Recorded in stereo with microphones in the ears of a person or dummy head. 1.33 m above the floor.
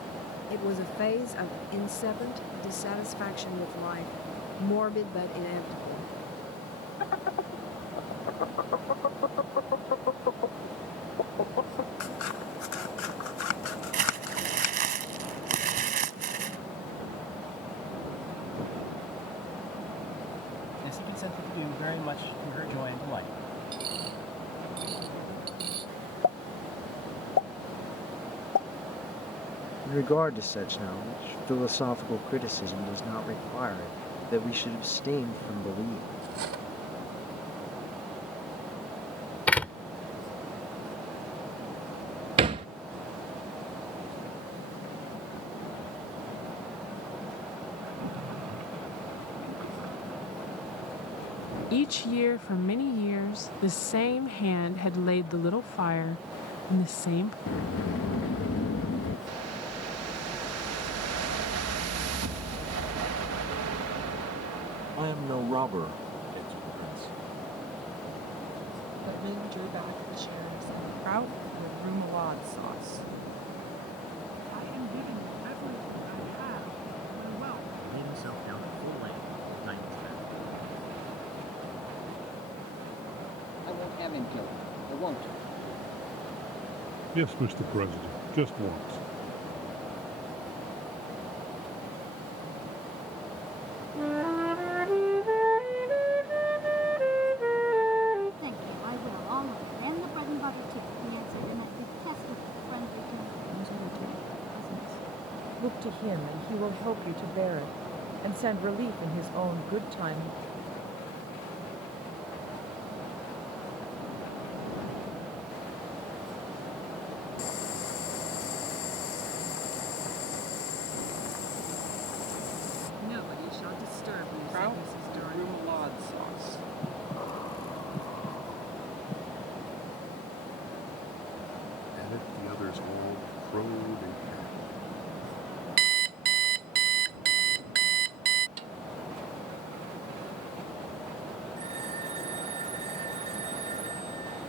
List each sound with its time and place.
0.5 s a woman speaking: 55° left (ahead or behind)
7.0 s laughter: 45° left (ahead or behind)
12.0 s scissors: 80° left
13.9 s crumpling: 40° right (ahead or behind)
20.8 s a man speaking: 15° left (ahead or behind)
23.7 s a dropped coin: 20° right (ahead or behind)
26.2 s a pop: 75° left (ahead or behind)
29.9 s a man speaking: 10° left (ahead or behind)
36.2 s cutlery clinking: 75° right (ahead or behind)
39.5 s a door slam: 5° left (ahead or behind)
42.4 s a thud: 30° right (ahead or behind)
47.8 s a splash: 85° right
51.7 s a woman speaking: 75° left (ahead or behind)
57.5 s a sliding door: 65° left (ahead or behind)
59.3 s a whoosh: 80° right
65.0 s a man speaking: 20° right (ahead or behind)
69.0 s a woman speaking: 25° right (ahead or behind)
71.0 s a woman speaking: 60° right (ahead or behind)
74.5 s a woman speaking: 50° right (ahead or behind)
77.8 s a man speaking: 85° right
83.7 s a man speaking: 25° left (ahead or behind)
87.1 s a man speaking: 30° right (ahead or behind)
94.0 s a flute: 5° right (ahead or behind)
98.4 s a woman speaking: 20° right (ahead or behind)
103.5 s a woman speaking: 25° right (ahead or behind)
105.6 s a woman speaking: 25° right (ahead or behind)
117.4 s boiling: 75° left (ahead or behind)
123.0 s a woman speaking: 55° right (ahead or behind)
124.5 s a woman speaking: 55° right (ahead or behind)
126.8 s breathing: 20° left (ahead or behind)
131.9 s a man speaking: 70° left (ahead or behind)
135.8 s an alarm clock: 45° right (ahead or behind)
138.6 s a snare drum: 40° right (ahead or behind)
141.6 s a phone ringing: 30° right (ahead or behind)